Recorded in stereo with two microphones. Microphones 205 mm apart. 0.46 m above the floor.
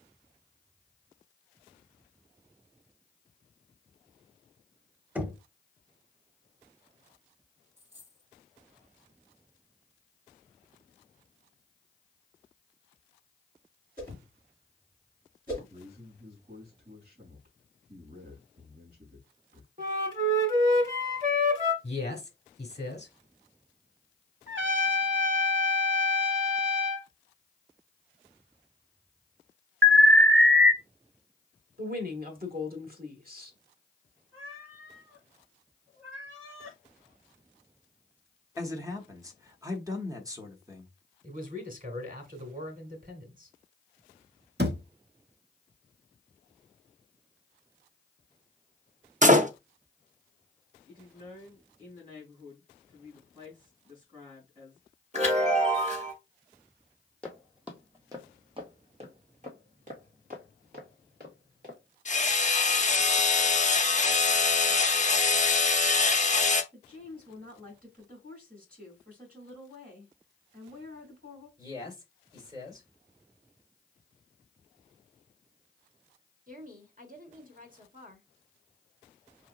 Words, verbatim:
Raising his voice to a shout, he read and mentioned it. Yes, he says. The winning of the Golden Fleece. As it happens, I've done that sort of thing. It was rediscovered after the War of Independence. It is known in the neighborhood to be the place described as But James will not like to put the horses to for such a little way. And where are the poor horses? Yes, he says. Dear me, I didn't mean to ride so far.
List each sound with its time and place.
5.2 s knocking: 10° right (ahead or behind), 0.9 m
7.8 s a dropped coin: 35° right (ahead or behind), 3.5 m
14.0 s a whoosh: 45° right (ahead or behind), 4 m
15.7 s a man speaking: 45° right (ahead or behind), 4 m
19.8 s a flute: 45° right (ahead or behind), 1.7 m
21.8 s a man speaking: 30° left (ahead or behind), 1.4 m
24.5 s a trumpet: 75° right (ahead or behind), 1.0 m
29.8 s an alarm: 65° right (ahead or behind), 1.0 m
31.8 s a woman speaking: 50° right (ahead or behind), 1.4 m
34.3 s a cat meowing: 10° right (ahead or behind), 3 m
38.6 s a man speaking: 20° right (ahead or behind), 0.9 m
41.2 s a man speaking: 45° right (ahead or behind), 1.7 m
44.6 s a thud: 55° right (ahead or behind), 0.8 m
49.2 s a door slam: 40° right (ahead or behind), 0.5 m
50.9 s a woman speaking: 25° right (ahead or behind), 3.5 m
55.1 s a chime: 35° right (ahead or behind), 2 m
57.2 s footsteps: 5° left (ahead or behind), 1.0 m; by 61.8 s 50° right (ahead or behind), 3 m
62.0 s hammering: 35° left (ahead or behind), 0.6 m
66.7 s a woman speaking: 45° right (ahead or behind), 3 m
71.6 s a man speaking: 20° right (ahead or behind), 2 m
76.5 s a woman speaking: 45° right (ahead or behind), 1.3 m